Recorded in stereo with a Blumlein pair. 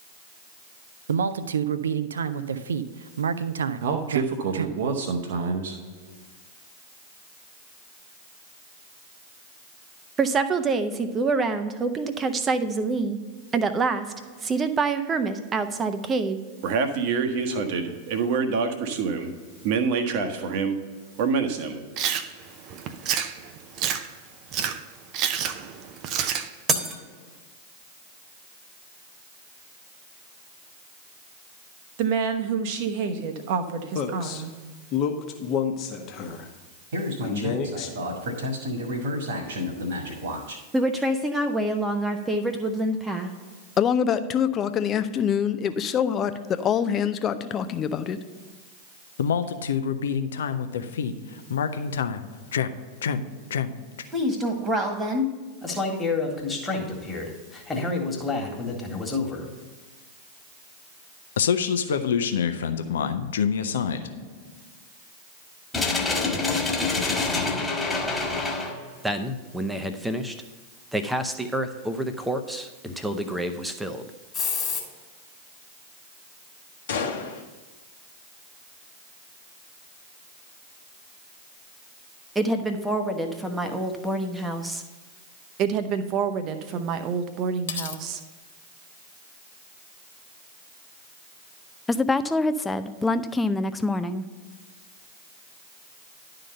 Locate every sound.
1.1 s a man speaking: 70° right, 0.5 m
3.8 s a man speaking: 60° right, 1.0 m
10.2 s a woman speaking: 20° right, 0.8 m
16.6 s a man speaking: 50° right, 1.1 m
22.0 s chewing: 40° right, 0.6 m
26.7 s breaking glass: 20° right, 1.4 m
32.0 s a woman speaking: 50° right, 1.0 m
34.0 s a man speaking: 35° left, 1.2 m
36.9 s a man speaking: 60° right, 1.7 m
40.7 s a woman speaking: 10° right, 0.6 m
43.8 s a man speaking: 30° left, 0.5 m
49.2 s a man speaking: 65° left, 0.7 m
54.1 s a woman speaking: 15° right, 1.5 m
55.6 s a man speaking: 15° left, 1.8 m
61.4 s a man speaking: 65° left, 0.7 m
65.7 s dishes clattering: 10° left, 1.7 m
69.0 s a man speaking: 5° right, 0.8 m
74.3 s a hiss: 25° left, 2.0 m
76.9 s a gunshot: 60° left, 1.1 m
82.3 s a woman speaking: 5° right, 1.0 m
85.6 s a woman speaking: 35° right, 0.8 m
87.7 s cutlery clinking: 60° left, 0.6 m
91.9 s a woman speaking: 10° left, 0.5 m